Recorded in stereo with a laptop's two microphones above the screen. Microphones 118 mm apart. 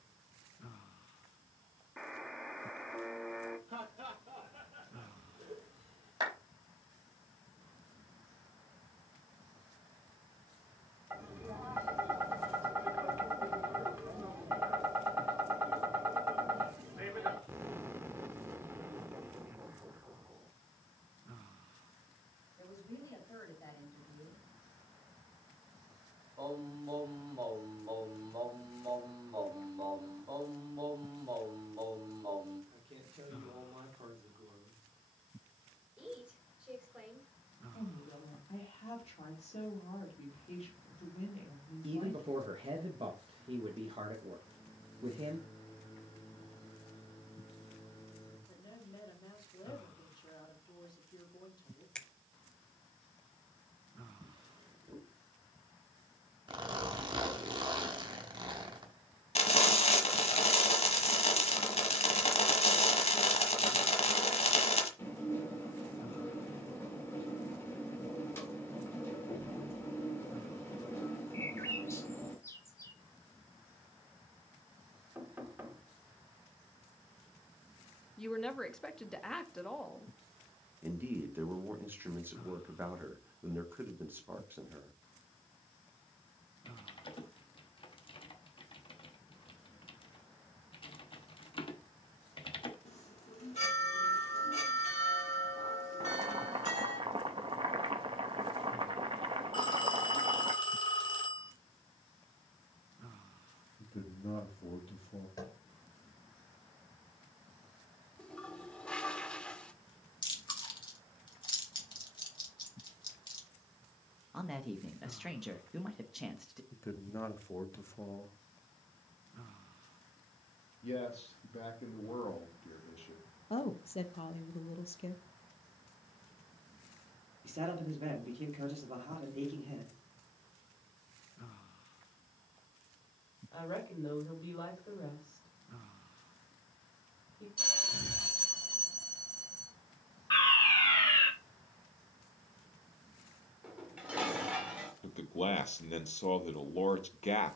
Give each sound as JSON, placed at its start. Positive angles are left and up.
{"t": 2.0, "sound": "a buzzer", "side_deg": 0, "distance_m": 1.1}
{"t": 3.7, "sound": "laughter", "side_deg": -60, "distance_m": 1.5}
{"t": 6.2, "sound": "a clap", "side_deg": -35, "distance_m": 3.5}
{"t": 11.1, "sound": "tapping", "side_deg": -20, "distance_m": 2.5}
{"t": 17.5, "sound": "an explosion", "side_deg": -20, "distance_m": 0.6}
{"t": 22.6, "sound": "a woman speaking", "side_deg": 25, "distance_m": 4.0}
{"t": 26.4, "sound": "singing", "side_deg": -35, "distance_m": 3.0}
{"t": 32.7, "sound": "a man speaking", "side_deg": -55, "distance_m": 2.0}
{"t": 36.0, "sound": "a woman speaking", "side_deg": -10, "distance_m": 3.0}
{"t": 37.7, "sound": "a woman speaking", "side_deg": 65, "distance_m": 2.5}
{"t": 41.8, "sound": "a man speaking", "side_deg": -50, "distance_m": 1.0}
{"t": 44.4, "sound": "a microwave", "side_deg": 35, "distance_m": 3.0}
{"t": 48.5, "sound": "a woman speaking", "side_deg": 40, "distance_m": 2.0}
{"t": 52.0, "sound": "a finger snap", "side_deg": 5, "distance_m": 0.6}
{"t": 54.2, "sound": "a drawer", "side_deg": -40, "distance_m": 3.0}
{"t": 56.5, "sound": "a zipper", "side_deg": -40, "distance_m": 1.1}
{"t": 59.4, "sound": "frying", "side_deg": 65, "distance_m": 1.5}
{"t": 65.0, "sound": "dishes clattering", "side_deg": 20, "distance_m": 2.0}
{"t": 71.3, "sound": "a bird", "side_deg": 25, "distance_m": 0.8}
{"t": 75.2, "sound": "knocking", "side_deg": -20, "distance_m": 2.5}
{"t": 78.2, "sound": "a woman speaking", "side_deg": 5, "distance_m": 1.2}
{"t": 80.8, "sound": "a man speaking", "side_deg": -20, "distance_m": 1.0}
{"t": 86.7, "sound": "typing on a keyboard", "side_deg": 45, "distance_m": 1.1}
{"t": 92.8, "sound": "a chime", "side_deg": 75, "distance_m": 2.5}
{"t": 96.0, "sound": "boiling", "side_deg": -45, "distance_m": 0.8}
{"t": 99.5, "sound": "a phone ringing", "side_deg": 40, "distance_m": 1.2}
{"t": 103.8, "sound": "a man speaking", "side_deg": 55, "distance_m": 1.9}
{"t": 105.4, "sound": "tapping", "side_deg": 30, "distance_m": 4.0}
{"t": 108.2, "sound": "a toilet flushing", "side_deg": 10, "distance_m": 0.6}
{"t": 110.2, "sound": "chewing", "side_deg": 40, "distance_m": 2.0}
{"t": 114.3, "sound": "a man speaking", "side_deg": -5, "distance_m": 0.7}
{"t": 116.7, "sound": "a man speaking", "side_deg": 25, "distance_m": 0.9}
{"t": 120.8, "sound": "a man speaking", "side_deg": 65, "distance_m": 1.9}
{"t": 123.5, "sound": "a woman speaking", "side_deg": 55, "distance_m": 0.5}
{"t": 127.4, "sound": "a man speaking", "side_deg": -65, "distance_m": 2.0}
{"t": 133.5, "sound": "a woman speaking", "side_deg": 40, "distance_m": 3.5}
{"t": 137.6, "sound": "a bell", "side_deg": 45, "distance_m": 2.0}
{"t": 140.3, "sound": "a fire alarm", "side_deg": 35, "distance_m": 2.0}
{"t": 143.6, "sound": "dishes clattering", "side_deg": -10, "distance_m": 1.7}
{"t": 145.0, "sound": "a man speaking", "side_deg": 75, "distance_m": 0.8}